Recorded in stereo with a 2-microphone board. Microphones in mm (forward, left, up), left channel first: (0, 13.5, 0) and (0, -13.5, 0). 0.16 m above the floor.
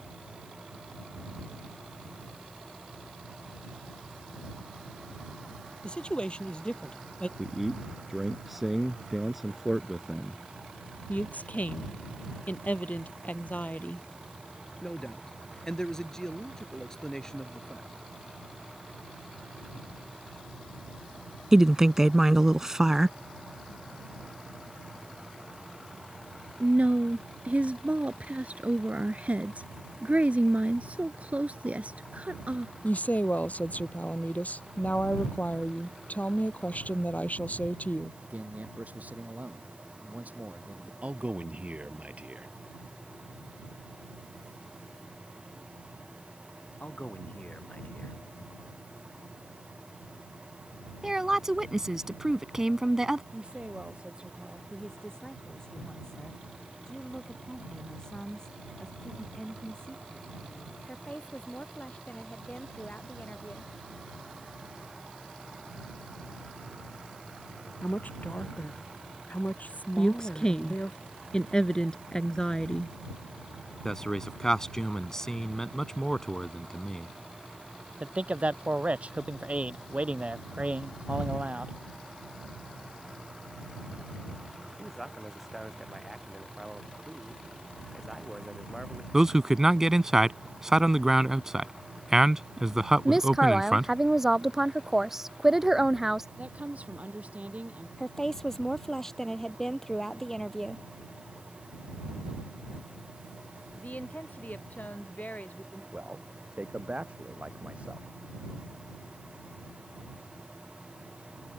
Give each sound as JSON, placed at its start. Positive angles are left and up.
{"t": 5.8, "sound": "a man speaking", "side_deg": 40}
{"t": 7.4, "sound": "a man speaking", "side_deg": -5}
{"t": 11.1, "sound": "a woman speaking", "side_deg": 70}
{"t": 14.8, "sound": "a man speaking", "side_deg": 20}
{"t": 21.5, "sound": "a woman speaking", "side_deg": -15}
{"t": 26.6, "sound": "a woman speaking", "side_deg": -60}
{"t": 32.8, "sound": "a woman speaking", "side_deg": 65}
{"t": 38.2, "sound": "a man speaking", "side_deg": -75}
{"t": 41.0, "sound": "a man speaking", "side_deg": -55}
{"t": 46.8, "sound": "a man speaking", "side_deg": 75}
{"t": 51.0, "sound": "a woman speaking", "side_deg": -20}
{"t": 53.3, "sound": "a woman speaking", "side_deg": -40}
{"t": 54.7, "sound": "a woman speaking", "side_deg": 25}
{"t": 60.9, "sound": "a woman speaking", "side_deg": 65}
{"t": 67.8, "sound": "a woman speaking", "side_deg": 85}
{"t": 70.0, "sound": "a woman speaking", "side_deg": 30}
{"t": 73.8, "sound": "a man speaking", "side_deg": 20}
{"t": 78.0, "sound": "a man speaking", "side_deg": -55}
{"t": 84.8, "sound": "a man speaking", "side_deg": 0}
{"t": 89.1, "sound": "a man speaking", "side_deg": -20}
{"t": 93.0, "sound": "a woman speaking", "side_deg": -15}
{"t": 96.4, "sound": "a woman speaking", "side_deg": -60}
{"t": 98.0, "sound": "a woman speaking", "side_deg": 15}
{"t": 103.7, "sound": "a woman speaking", "side_deg": 80}
{"t": 105.9, "sound": "a man speaking", "side_deg": -50}